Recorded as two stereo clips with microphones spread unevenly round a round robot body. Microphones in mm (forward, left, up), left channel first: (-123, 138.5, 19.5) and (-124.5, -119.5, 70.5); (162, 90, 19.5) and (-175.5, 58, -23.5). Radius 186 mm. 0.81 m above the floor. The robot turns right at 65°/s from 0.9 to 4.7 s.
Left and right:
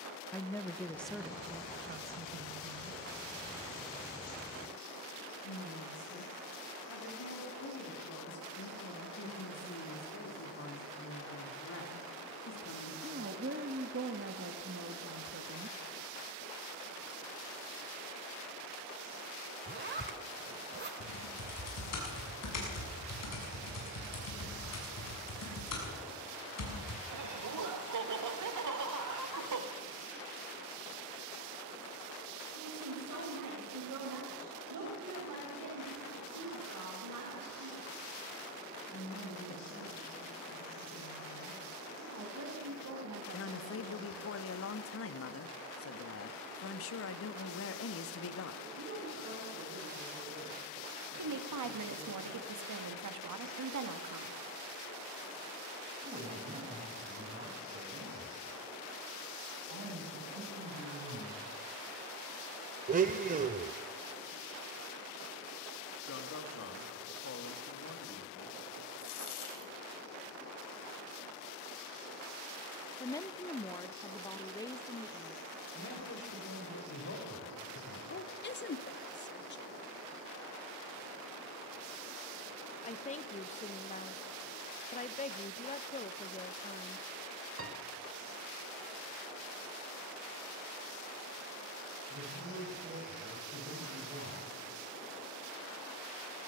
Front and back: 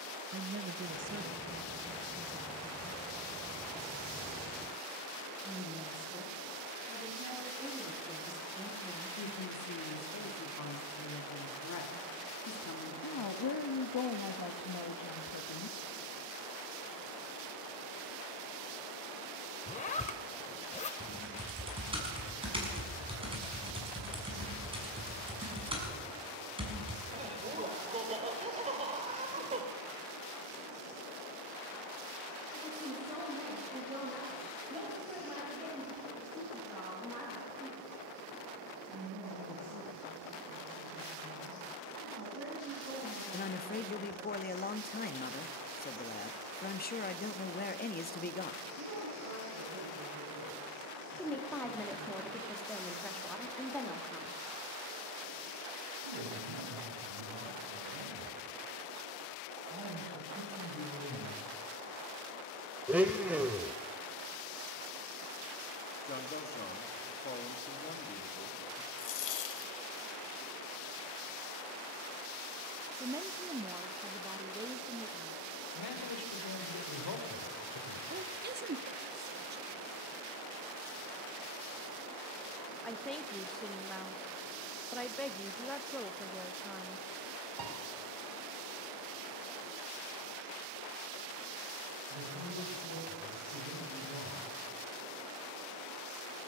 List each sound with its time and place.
0.3 s a woman speaking: 155° left, 0.8 m; by 3.0 s 70° right, 0.8 m
5.4 s a woman speaking: 115° left, 9.5 m
9.2 s a woman speaking: 50° left, 2 m
13.0 s a woman speaking: 30° right, 1.1 m
19.7 s a zipper: 55° right, 0.7 m
21.0 s typing on a keyboard: 110° left, 6.5 m
27.1 s laughter: 100° right, 2.5 m
32.5 s a woman speaking: 95° right, 5 m
38.9 s a woman speaking: 150° left, 8 m
42.0 s a woman speaking: 115° right, 6 m
43.3 s a man speaking: 75° left, 1.1 m
48.6 s a woman speaking: 125° right, 8.5 m
51.2 s a woman speaking: 85° right, 1.7 m
56.0 s a man speaking: 155° right, 5 m
59.7 s a man speaking: 95° right, 7 m
62.9 s a blender: 80° right, 0.6 m
66.0 s a man speaking: 70° left, 2.0 m
69.0 s a dropped coin: 45° left, 2 m
73.0 s a woman speaking: 130° left, 0.6 m
75.8 s a man speaking: 35° left, 3 m
78.1 s a woman speaking: 130° left, 1.2 m
82.8 s a woman speaking: 105° left, 0.7 m
87.6 s a piano: 135° right, 2.5 m
92.1 s a man speaking: 145° right, 6.5 m